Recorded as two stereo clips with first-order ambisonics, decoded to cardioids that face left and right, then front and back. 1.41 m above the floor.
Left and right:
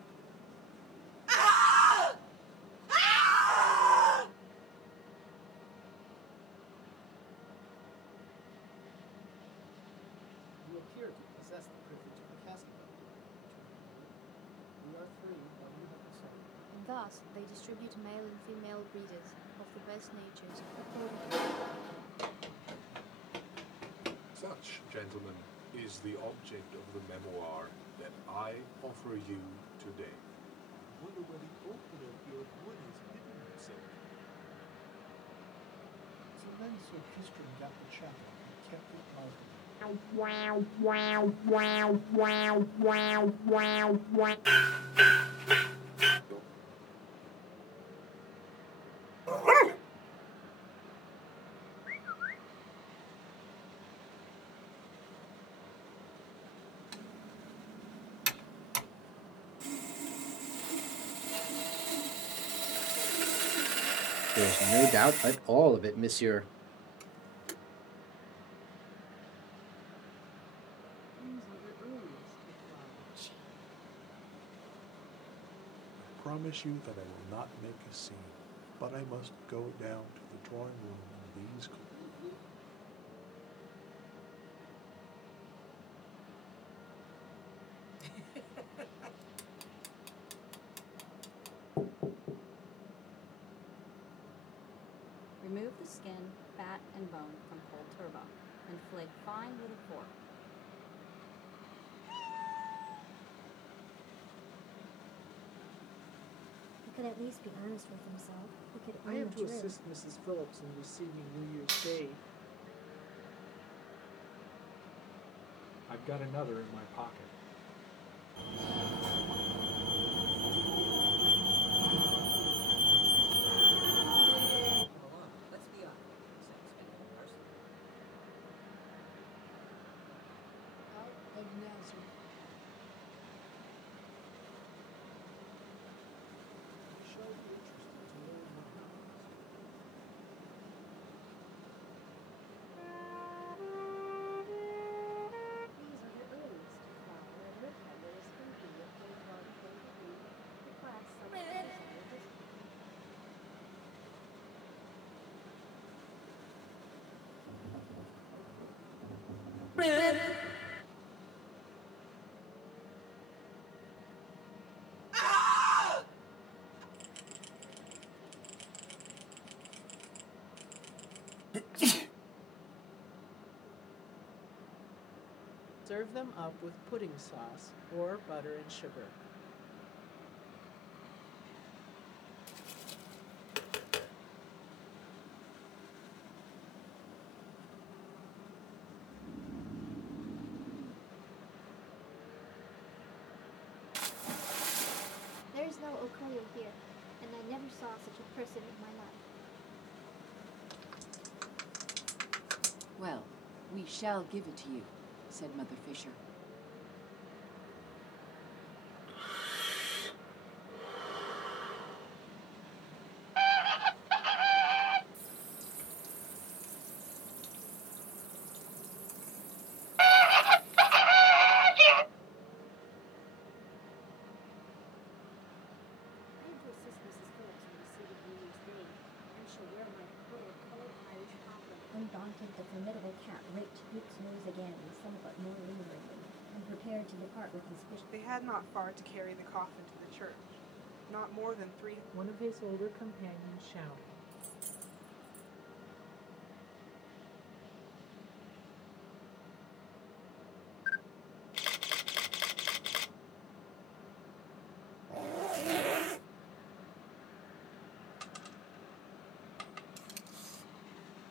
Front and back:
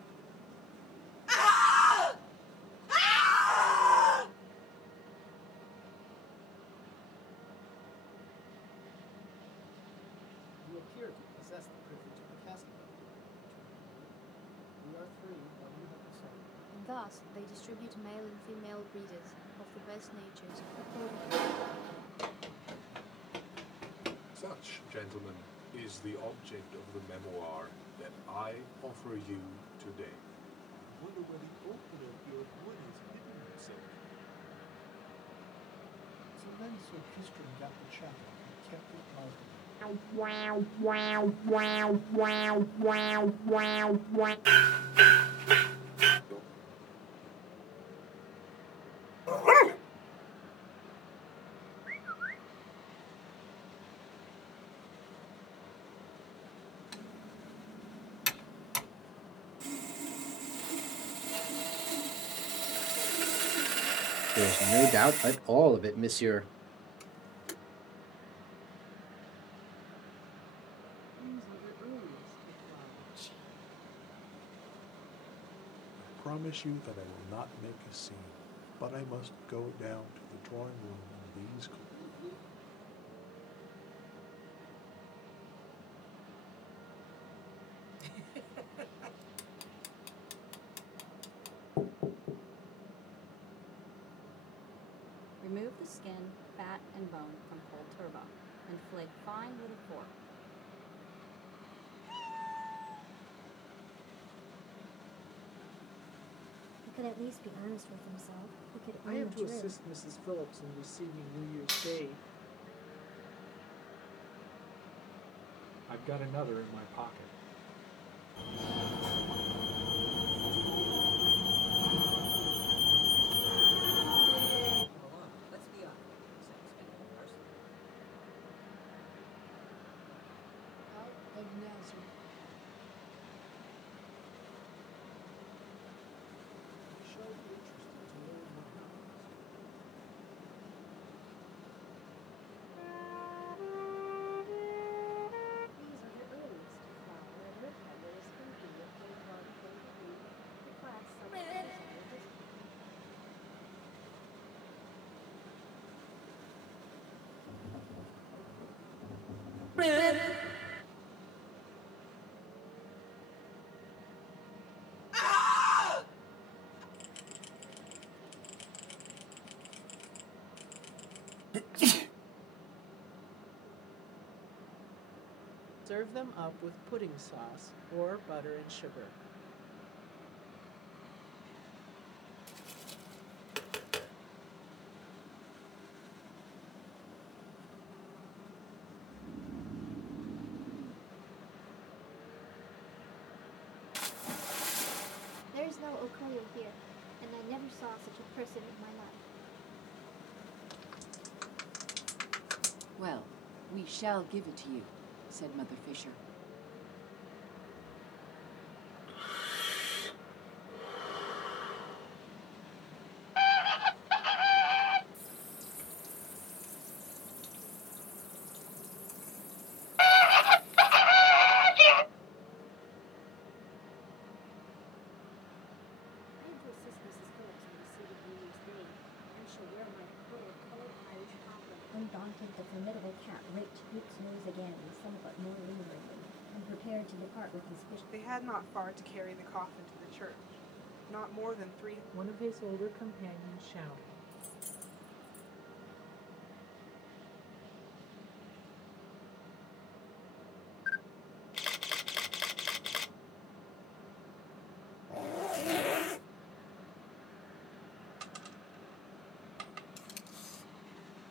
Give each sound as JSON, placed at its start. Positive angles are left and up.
{"t": 1.3, "sound": "a scream", "azimuth_deg": -75, "distance_m": 1.1}
{"t": 10.6, "sound": "a man speaking", "azimuth_deg": -50, "distance_m": 2.0}
{"t": 16.7, "sound": "a woman speaking", "azimuth_deg": -90, "distance_m": 0.6}
{"t": 20.5, "sound": "a sliding door", "azimuth_deg": -175, "distance_m": 0.7}
{"t": 22.2, "sound": "running footsteps", "azimuth_deg": -90, "distance_m": 2.5}
{"t": 24.4, "sound": "a man speaking", "azimuth_deg": -70, "distance_m": 1.5}
{"t": 30.8, "sound": "a man speaking", "azimuth_deg": -170, "distance_m": 0.9}
{"t": 36.4, "sound": "a man speaking", "azimuth_deg": -75, "distance_m": 3.0}
{"t": 39.8, "sound": "an alarm", "azimuth_deg": 115, "distance_m": 0.7}
{"t": 44.5, "sound": "hammering", "azimuth_deg": -170, "distance_m": 0.8}
{"t": 46.3, "sound": "a microwave", "azimuth_deg": -80, "distance_m": 1.0}
{"t": 49.3, "sound": "a dog barking", "azimuth_deg": -30, "distance_m": 1.0}
{"t": 51.9, "sound": "a bird", "azimuth_deg": 100, "distance_m": 1.4}
{"t": 56.9, "sound": "typing on a keyboard", "azimuth_deg": -85, "distance_m": 2.5}
{"t": 59.6, "sound": "sawing", "azimuth_deg": -130, "distance_m": 0.9}
{"t": 64.4, "sound": "a man speaking", "azimuth_deg": -130, "distance_m": 0.8}
{"t": 67.0, "sound": "a camera shutter", "azimuth_deg": -70, "distance_m": 2.5}
{"t": 71.2, "sound": "a woman speaking", "azimuth_deg": -175, "distance_m": 0.7}
{"t": 73.1, "sound": "whispering", "azimuth_deg": -75, "distance_m": 1.7}
{"t": 76.0, "sound": "a man speaking", "azimuth_deg": -50, "distance_m": 0.6}
{"t": 81.9, "sound": "a child speaking", "azimuth_deg": -35, "distance_m": 1.6}
{"t": 88.0, "sound": "a giggle", "azimuth_deg": 175, "distance_m": 1.1}
{"t": 89.4, "sound": "ticking", "azimuth_deg": -10, "distance_m": 0.9}
{"t": 91.8, "sound": "knocking", "azimuth_deg": 25, "distance_m": 0.5}
{"t": 95.4, "sound": "a woman speaking", "azimuth_deg": 145, "distance_m": 0.7}
{"t": 102.1, "sound": "a cat meowing", "azimuth_deg": 70, "distance_m": 0.7}
{"t": 106.9, "sound": "a woman speaking", "azimuth_deg": -125, "distance_m": 1.0}
{"t": 109.1, "sound": "a woman speaking", "azimuth_deg": -50, "distance_m": 2.5}
{"t": 111.7, "sound": "a clap", "azimuth_deg": -85, "distance_m": 1.3}
{"t": 115.9, "sound": "a man speaking", "azimuth_deg": 145, "distance_m": 0.6}
{"t": 118.4, "sound": "a fire alarm", "azimuth_deg": -70, "distance_m": 3.0}
{"t": 124.9, "sound": "a man speaking", "azimuth_deg": -80, "distance_m": 1.7}
{"t": 130.9, "sound": "a woman speaking", "azimuth_deg": 110, "distance_m": 0.8}
{"t": 136.9, "sound": "a man speaking", "azimuth_deg": -55, "distance_m": 2.0}
{"t": 142.8, "sound": "a flute", "azimuth_deg": 0, "distance_m": 0.6}
{"t": 145.8, "sound": "a woman speaking", "azimuth_deg": -65, "distance_m": 1.4}
{"t": 151.3, "sound": "singing", "azimuth_deg": -60, "distance_m": 1.4}
{"t": 157.5, "sound": "tapping", "azimuth_deg": -45, "distance_m": 2.0}
{"t": 159.8, "sound": "singing", "azimuth_deg": 170, "distance_m": 0.9}
{"t": 165.1, "sound": "a scream", "azimuth_deg": -55, "distance_m": 1.9}
{"t": 166.9, "sound": "a bell", "azimuth_deg": -40, "distance_m": 1.6}
{"t": 171.5, "sound": "a sneeze", "azimuth_deg": 180, "distance_m": 0.6}
{"t": 175.9, "sound": "a woman speaking", "azimuth_deg": 150, "distance_m": 0.6}
{"t": 182.5, "sound": "tapping", "azimuth_deg": 95, "distance_m": 0.7}
{"t": 189.1, "sound": "snoring", "azimuth_deg": -140, "distance_m": 0.9}
{"t": 193.9, "sound": "a splash", "azimuth_deg": -85, "distance_m": 1.0}
{"t": 195.5, "sound": "a woman speaking", "azimuth_deg": -150, "distance_m": 0.9}
{"t": 200.7, "sound": "a crack", "azimuth_deg": -60, "distance_m": 3.0}
{"t": 203.0, "sound": "a woman speaking", "azimuth_deg": -160, "distance_m": 0.8}
{"t": 207.6, "sound": "breathing", "azimuth_deg": -30, "distance_m": 1.6}
{"t": 213.4, "sound": "a scream", "azimuth_deg": -50, "distance_m": 2.0}
{"t": 215.1, "sound": "a running tap", "azimuth_deg": -85, "distance_m": 1.4}
{"t": 220.0, "sound": "a scream", "azimuth_deg": -35, "distance_m": 1.5}
{"t": 226.4, "sound": "a woman speaking", "azimuth_deg": -45, "distance_m": 3.0}
{"t": 231.9, "sound": "a woman speaking", "azimuth_deg": -35, "distance_m": 1.3}
{"t": 238.1, "sound": "a woman speaking", "azimuth_deg": -100, "distance_m": 1.1}
{"t": 242.1, "sound": "a woman speaking", "azimuth_deg": -120, "distance_m": 1.0}
{"t": 244.3, "sound": "keys jangling", "azimuth_deg": -80, "distance_m": 1.7}
{"t": 250.9, "sound": "a camera shutter", "azimuth_deg": 65, "distance_m": 0.5}
{"t": 255.1, "sound": "a zipper", "azimuth_deg": -55, "distance_m": 0.6}
{"t": 258.2, "sound": "a dropped coin", "azimuth_deg": -155, "distance_m": 1.4}
{"t": 260.0, "sound": "tape being pulled", "azimuth_deg": -45, "distance_m": 2.5}